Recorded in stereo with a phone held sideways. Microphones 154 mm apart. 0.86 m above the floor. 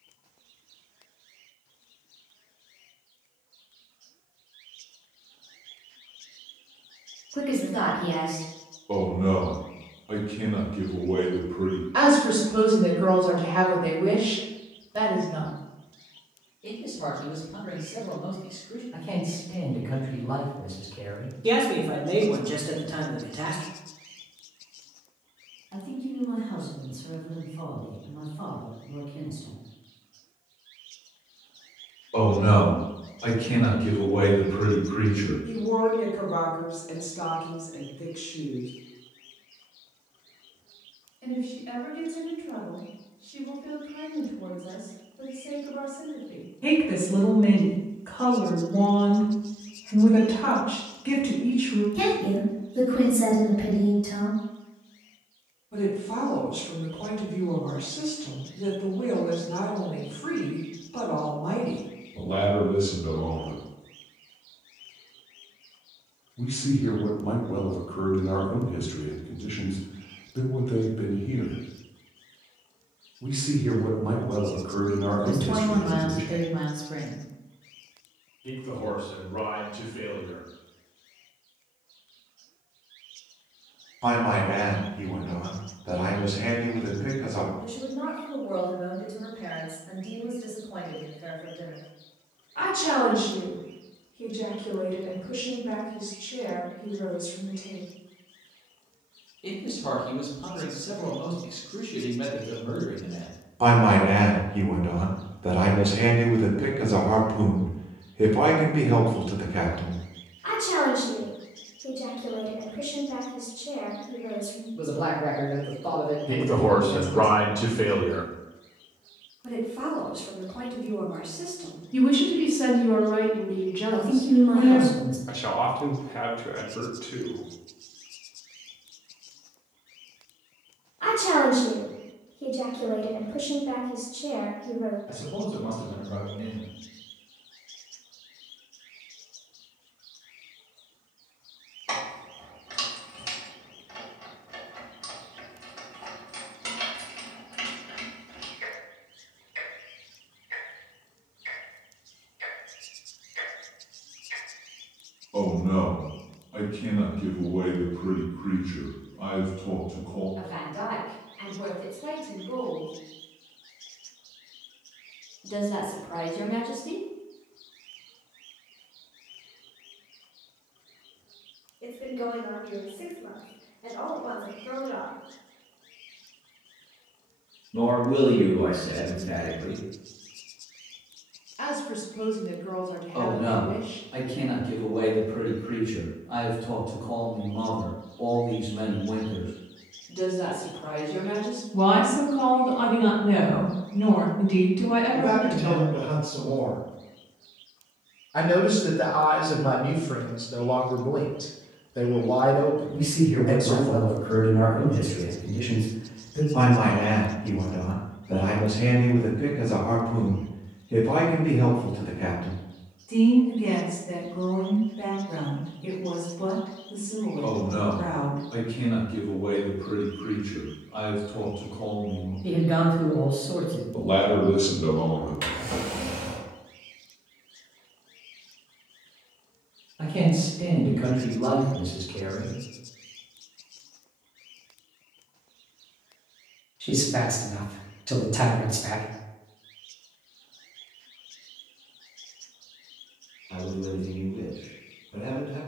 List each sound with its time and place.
7.3 s a woman speaking: 55° left (ahead or behind), 1.1 m
8.9 s a man speaking: 40° right (ahead or behind), 0.5 m
11.9 s a woman speaking: 30° right (ahead or behind), 0.9 m
16.6 s a man speaking: 60° left (ahead or behind), 0.8 m
18.9 s a man speaking: 15° left (ahead or behind), 1.3 m
21.4 s a man speaking: 30° right (ahead or behind), 0.6 m
25.7 s a woman speaking: 35° left (ahead or behind), 1.9 m
32.1 s a man speaking: 60° left (ahead or behind), 1.6 m
35.4 s a woman speaking: 50° left (ahead or behind), 0.7 m
41.2 s a woman speaking: 65° left (ahead or behind), 1.6 m
46.6 s a woman speaking: 10° left (ahead or behind), 1.1 m
51.9 s a woman speaking: 65° left (ahead or behind), 1.7 m
55.7 s a woman speaking: 45° left (ahead or behind), 1.5 m
62.1 s a man speaking: 70° left (ahead or behind), 1.7 m
66.4 s a man speaking: 45° left (ahead or behind), 0.6 m
73.2 s a man speaking: 30° right (ahead or behind), 0.7 m
75.2 s a woman speaking: 30° right (ahead or behind), 0.6 m
78.4 s a man speaking: 60° left (ahead or behind), 1.2 m
84.0 s a man speaking: 20° right (ahead or behind), 0.8 m
87.6 s a woman speaking: 5° left (ahead or behind), 1.2 m
92.5 s a woman speaking: 65° left (ahead or behind), 1.2 m
99.4 s a man speaking: 35° left (ahead or behind), 0.6 m
103.6 s a man speaking: 40° right (ahead or behind), 0.5 m
110.4 s a woman speaking: 55° left (ahead or behind), 1.5 m
114.8 s a man speaking: 30° left (ahead or behind), 1.0 m
116.3 s a man speaking: 20° left (ahead or behind), 1.0 m
119.4 s a woman speaking: 5° right (ahead or behind), 0.9 m
121.9 s a woman speaking: 15° left (ahead or behind), 0.9 m
123.9 s a woman speaking: 55° right (ahead or behind), 0.7 m
125.3 s a man speaking: 25° left (ahead or behind), 0.6 m
131.0 s a woman speaking: 45° left (ahead or behind), 1.3 m
135.1 s a man speaking: 45° left (ahead or behind), 1.6 m
141.9 s keys jangling: 20° right (ahead or behind), 1.0 m
148.6 s ticking: 30° right (ahead or behind), 1.3 m
155.3 s a man speaking: 30° right (ahead or behind), 1.2 m
160.3 s a woman speaking: 50° left (ahead or behind), 1.8 m
165.4 s a woman speaking: 35° left (ahead or behind), 0.5 m
171.8 s a woman speaking: 55° left (ahead or behind), 0.9 m
177.7 s a man speaking: 60° left (ahead or behind), 1.9 m
181.6 s a woman speaking: 55° left (ahead or behind), 0.5 m
183.1 s a man speaking: 30° right (ahead or behind), 1.3 m
190.1 s a woman speaking: 35° left (ahead or behind), 0.7 m
191.7 s a woman speaking: 50° left (ahead or behind), 1.0 m
195.1 s a man speaking: 65° right (ahead or behind), 0.6 m
198.3 s a man speaking: 30° left (ahead or behind), 0.8 m
202.9 s a man speaking: 65° left (ahead or behind), 1.7 m
206.5 s a man speaking: 45° left (ahead or behind), 1.3 m
213.1 s a woman speaking: 60° left (ahead or behind), 1.3 m
217.4 s a man speaking: 30° left (ahead or behind), 1.1 m
222.4 s a man speaking: 10° left (ahead or behind), 1.0 m
223.9 s a man speaking: 50° left (ahead or behind), 0.7 m
225.4 s a drawer: 60° right (ahead or behind), 0.7 m
230.0 s a man speaking: 35° right (ahead or behind), 0.8 m
236.8 s a man speaking: 5° left (ahead or behind), 0.8 m
243.5 s a man speaking: 50° left (ahead or behind), 1.9 m